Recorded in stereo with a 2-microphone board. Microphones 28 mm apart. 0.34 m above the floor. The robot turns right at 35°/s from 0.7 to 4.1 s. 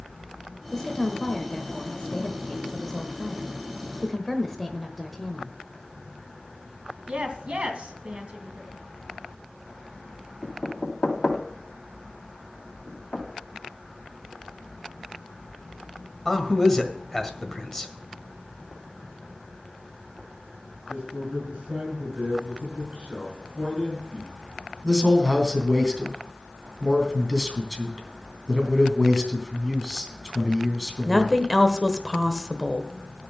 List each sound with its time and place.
0.7 s a woman speaking: 55° left, 1.1 m; by 5.6 s 175° left, 1.1 m
7.1 s a woman speaking: 45° right (ahead or behind), 2.5 m
10.4 s knocking: 35° left (ahead or behind), 2.5 m
16.2 s a man speaking: 15° left (ahead or behind), 1.7 m
20.9 s a man speaking: 50° right (ahead or behind), 5 m
24.8 s a man speaking: 5° left (ahead or behind), 3.5 m
31.1 s a woman speaking: 15° right (ahead or behind), 1.2 m